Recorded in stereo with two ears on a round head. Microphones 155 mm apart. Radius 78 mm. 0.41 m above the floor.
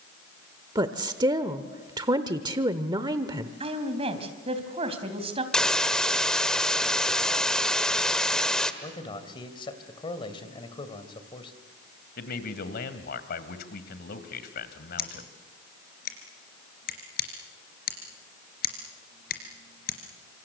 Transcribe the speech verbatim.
But still, twenty-two and ninepence. I only meant that of course they will stop. Orthodoxy accepts the correlation and equivalence of forces. It may be the landmark by which we can locate Phantom Mountain.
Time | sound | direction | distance
0.8 | a woman speaking | 25° right (ahead or behind) | 1.0 m
3.6 | a woman speaking | 35° right (ahead or behind) | 3 m
5.5 | a hiss | 5° left (ahead or behind) | 1.2 m
8.8 | a man speaking | 30° left (ahead or behind) | 2.5 m
12.2 | a man speaking | 60° left (ahead or behind) | 2 m
15.0 | scissors | 50° left (ahead or behind) | 3 m